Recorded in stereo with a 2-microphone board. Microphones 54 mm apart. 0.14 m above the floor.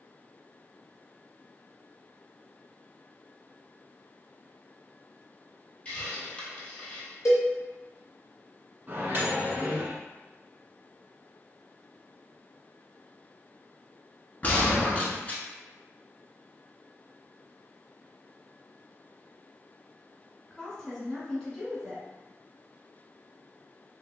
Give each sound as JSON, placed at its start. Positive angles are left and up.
{"t": 5.8, "sound": "a hiss", "side_deg": 25, "distance_m": 1.1}
{"t": 7.2, "sound": "a cowbell", "side_deg": 75, "distance_m": 1.1}
{"t": 8.9, "sound": "a microwave", "side_deg": -35, "distance_m": 1.0}
{"t": 14.4, "sound": "a gunshot", "side_deg": 30, "distance_m": 0.6}
{"t": 20.5, "sound": "a woman speaking", "side_deg": 5, "distance_m": 1.3}